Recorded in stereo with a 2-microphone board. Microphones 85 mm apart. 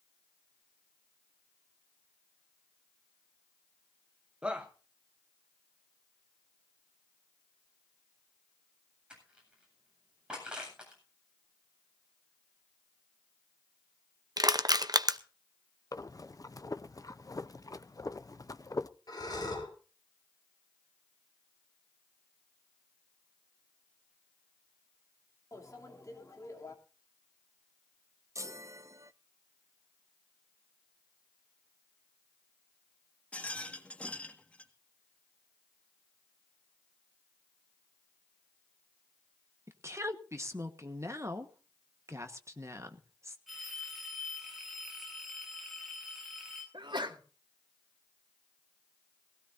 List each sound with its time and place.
4.4 s a shout: 15° right (ahead or behind), 1.0 m
9.1 s crushing: 10° right (ahead or behind), 8 m
14.4 s crushing: 55° right (ahead or behind), 0.7 m
15.9 s breathing: 45° left (ahead or behind), 0.7 m
19.1 s breathing: 55° left (ahead or behind), 6 m
25.5 s a microwave: 40° left (ahead or behind), 3 m
28.4 s a chime: 35° right (ahead or behind), 0.6 m
33.3 s a rattle: 15° left (ahead or behind), 1.7 m
39.7 s a woman speaking: 35° right (ahead or behind), 1.4 m
43.5 s a phone ringing: centre (ahead or behind), 9.5 m
46.7 s a sneeze: 65° right (ahead or behind), 2.5 m